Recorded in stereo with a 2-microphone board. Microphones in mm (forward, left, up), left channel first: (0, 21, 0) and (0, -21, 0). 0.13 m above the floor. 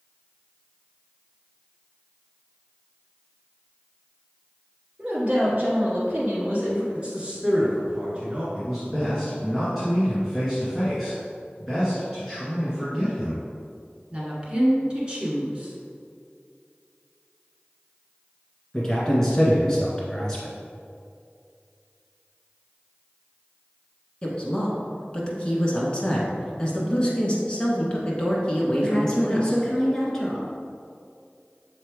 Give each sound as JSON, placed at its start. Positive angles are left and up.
{"t": 5.0, "sound": "a woman speaking", "side_deg": -30, "distance_m": 2.0}
{"t": 6.9, "sound": "a man speaking", "side_deg": -25, "distance_m": 1.7}
{"t": 8.6, "sound": "a man speaking", "side_deg": 5, "distance_m": 2.0}
{"t": 14.1, "sound": "a woman speaking", "side_deg": -25, "distance_m": 1.6}
{"t": 18.7, "sound": "a man speaking", "side_deg": 15, "distance_m": 1.3}
{"t": 24.2, "sound": "a woman speaking", "side_deg": 25, "distance_m": 1.3}
{"t": 28.8, "sound": "a woman speaking", "side_deg": 15, "distance_m": 1.5}